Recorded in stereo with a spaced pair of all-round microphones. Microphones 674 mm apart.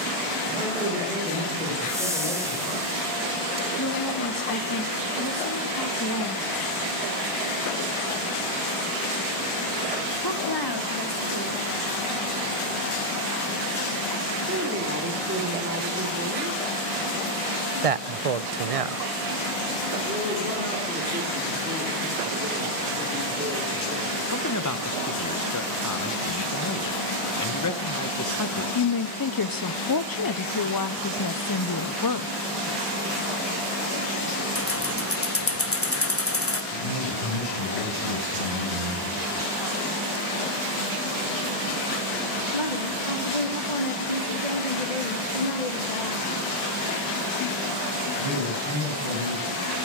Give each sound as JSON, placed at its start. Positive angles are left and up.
{"t": 0.5, "sound": "a man speaking", "side_deg": 10, "distance_m": 5.0}
{"t": 1.8, "sound": "a whoosh", "side_deg": -5, "distance_m": 2.5}
{"t": 3.8, "sound": "a woman speaking", "side_deg": 30, "distance_m": 1.6}
{"t": 10.2, "sound": "a woman speaking", "side_deg": 35, "distance_m": 2.5}
{"t": 14.4, "sound": "a woman speaking", "side_deg": -20, "distance_m": 3.0}
{"t": 17.8, "sound": "a man speaking", "side_deg": -55, "distance_m": 0.7}
{"t": 20.1, "sound": "a man speaking", "side_deg": -15, "distance_m": 4.0}
{"t": 24.3, "sound": "a man speaking", "side_deg": 25, "distance_m": 1.2}
{"t": 28.8, "sound": "a woman speaking", "side_deg": 35, "distance_m": 0.6}
{"t": 34.5, "sound": "keys jangling", "side_deg": 20, "distance_m": 1.1}
{"t": 36.7, "sound": "a man speaking", "side_deg": -75, "distance_m": 9.5}
{"t": 42.5, "sound": "a woman speaking", "side_deg": 80, "distance_m": 2.0}
{"t": 48.2, "sound": "a man speaking", "side_deg": -25, "distance_m": 9.5}